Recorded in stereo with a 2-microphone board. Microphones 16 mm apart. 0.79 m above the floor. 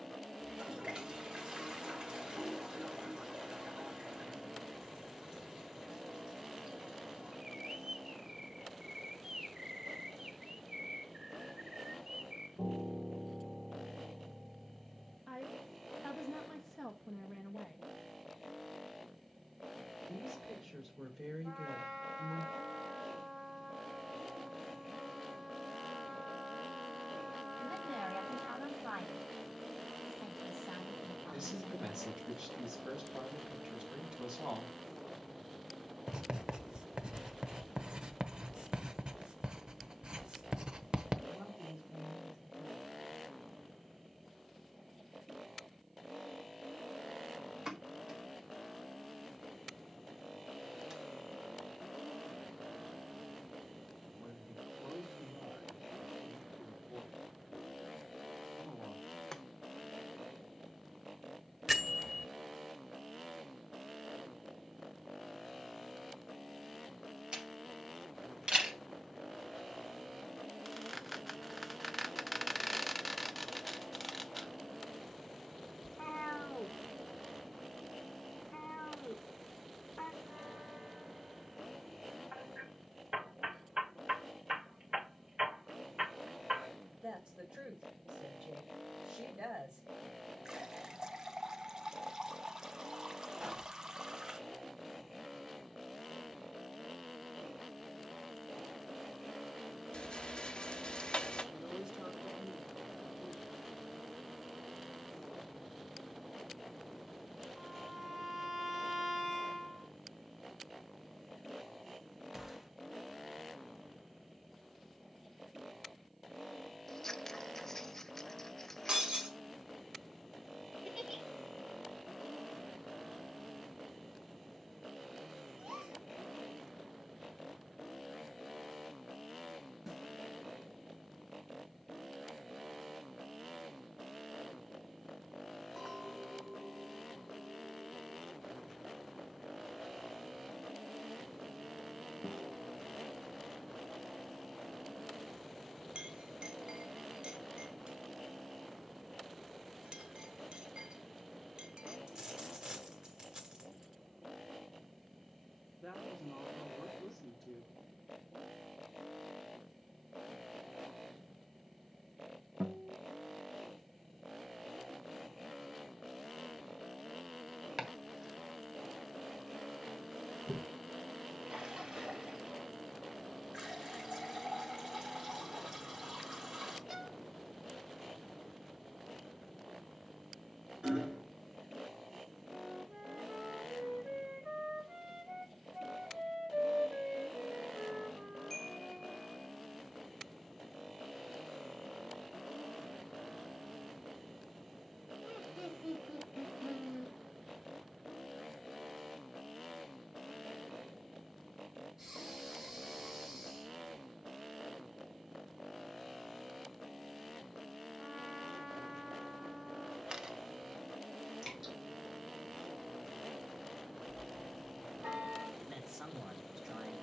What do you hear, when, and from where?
0.4 s a toilet flushing: 80° right, 2 m
7.3 s a bird: 45° right (ahead or behind), 2 m
12.6 s a piano: 10° right (ahead or behind), 5 m
15.3 s a woman speaking: 5° right (ahead or behind), 0.9 m
20.1 s a woman speaking: 15° right (ahead or behind), 2.5 m
21.4 s a trumpet: 50° right (ahead or behind), 2.5 m
27.6 s a woman speaking: 20° right (ahead or behind), 5 m
31.3 s a man speaking: 55° right (ahead or behind), 4.5 m
36.1 s writing: 65° right (ahead or behind), 0.8 m
41.3 s a woman speaking: 65° right (ahead or behind), 2.0 m
47.6 s a pop: 35° right (ahead or behind), 1.6 m
54.1 s a man speaking: 30° right (ahead or behind), 2 m
59.3 s chopping: 25° left (ahead or behind), 0.9 m
61.7 s a bell: 20° right (ahead or behind), 1.1 m
67.3 s a camera shutter: 65° right (ahead or behind), 3.5 m
70.7 s a squeak: centre (ahead or behind), 0.6 m
75.8 s a cat meowing: 40° left (ahead or behind), 0.8 m
80.2 s a bell: 75° right (ahead or behind), 1.6 m
82.3 s hammering: 75° right (ahead or behind), 2 m
87.0 s a woman speaking: 80° right, 3.5 m
90.5 s a running tap: 40° right (ahead or behind), 0.7 m
93.4 s a pop: 60° right (ahead or behind), 2.5 m
99.9 s a rattle: 75° left (ahead or behind), 0.7 m
101.5 s a woman speaking: 50° right (ahead or behind), 1.3 m
107.6 s a violin: 20° right (ahead or behind), 3.5 m
112.3 s a gunshot: 20° right (ahead or behind), 0.9 m
116.9 s scissors: 20° left (ahead or behind), 0.5 m
118.9 s breaking glass: 75° right (ahead or behind), 1.7 m
120.8 s a giggle: 40° right (ahead or behind), 1.3 m
125.6 s a gasp: 80° right, 1.4 m
129.9 s a snare drum: 20° right (ahead or behind), 5 m
135.8 s a clink: 15° right (ahead or behind), 4 m
142.2 s a guitar: 10° left (ahead or behind), 0.7 m
145.9 s a clink: 75° right (ahead or behind), 0.8 m
152.1 s a dropped coin: 55° right (ahead or behind), 1.8 m
155.8 s a woman speaking: 10° left (ahead or behind), 1.1 m
162.6 s a guitar: 30° right (ahead or behind), 0.5 m
167.8 s chopping: 30° right (ahead or behind), 1.4 m
171.4 s a splash: 70° right (ahead or behind), 3 m
173.5 s a running tap: 45° right (ahead or behind), 6 m
176.9 s a violin: 20° right (ahead or behind), 0.6 m
180.8 s hammering: 70° right (ahead or behind), 2.5 m
182.5 s a flute: 60° right (ahead or behind), 2 m
188.5 s a chime: 20° left (ahead or behind), 1.0 m
195.2 s laughter: 35° right (ahead or behind), 5 m
202.0 s breathing: 30° right (ahead or behind), 3.5 m
208.0 s a trumpet: 25° right (ahead or behind), 1.0 m
210.1 s a camera shutter: 45° right (ahead or behind), 0.8 m
211.4 s dripping: 25° right (ahead or behind), 2.5 m
214.1 s a bell: 70° right (ahead or behind), 2.5 m
215.6 s a man speaking: 30° right (ahead or behind), 1.5 m